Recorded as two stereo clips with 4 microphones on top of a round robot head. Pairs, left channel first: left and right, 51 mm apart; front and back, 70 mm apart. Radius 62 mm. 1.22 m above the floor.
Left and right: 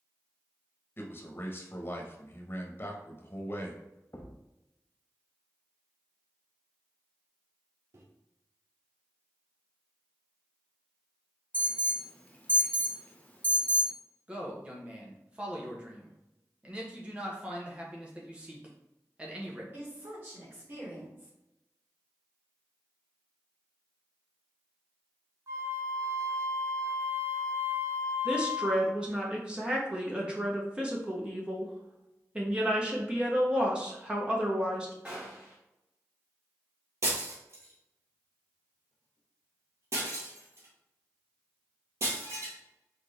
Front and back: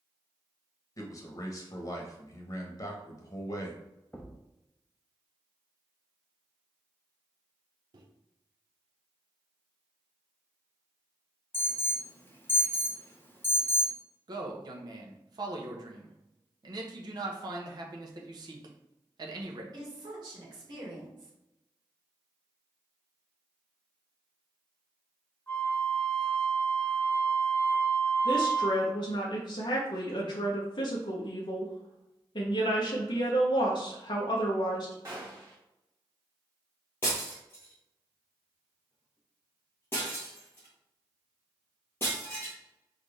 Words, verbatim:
It was a race for life, and he ran backward the whole way. Go, young man, follow your dream. And if you do not find the happiness that you seek, at any rate... Is such an experience. This dread was not exactly a dread of physical evil, and yet I should be at a loss how otherwise.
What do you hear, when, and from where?
1.0 s a man speaking: 40° left, 1.0 m
4.1 s a thud: 75° left, 0.5 m
7.9 s a microwave: 140° right, 0.6 m
11.5 s an alarm: 45° left, 1.2 m
14.3 s a man speaking: 160° right, 1.1 m
19.7 s a woman speaking: 145° right, 2 m
25.5 s a flute: 70° right, 0.7 m
28.2 s a woman speaking: 15° right, 1.0 m
35.0 s a gunshot: 155° right, 0.8 m
37.0 s breaking glass: 65° right, 2 m